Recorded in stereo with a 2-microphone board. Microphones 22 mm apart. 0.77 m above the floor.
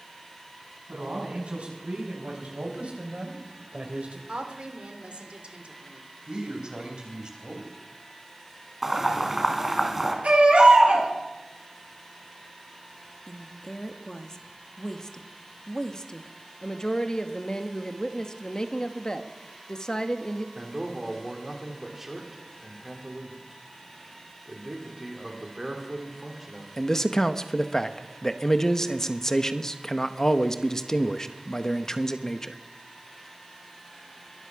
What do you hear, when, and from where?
0.9 s a man speaking: 70° right (ahead or behind), 6 m
4.3 s a woman speaking: 70° right (ahead or behind), 2 m
6.3 s a man speaking: 45° right (ahead or behind), 3.5 m
8.8 s boiling: 15° right (ahead or behind), 2.5 m
10.2 s a baby crying: 85° right, 9 m
13.3 s a woman speaking: 30° left (ahead or behind), 1.2 m
16.6 s a woman speaking: 35° left (ahead or behind), 1.0 m
20.6 s a man speaking: 15° right (ahead or behind), 2.5 m
26.8 s a man speaking: 25° left (ahead or behind), 0.8 m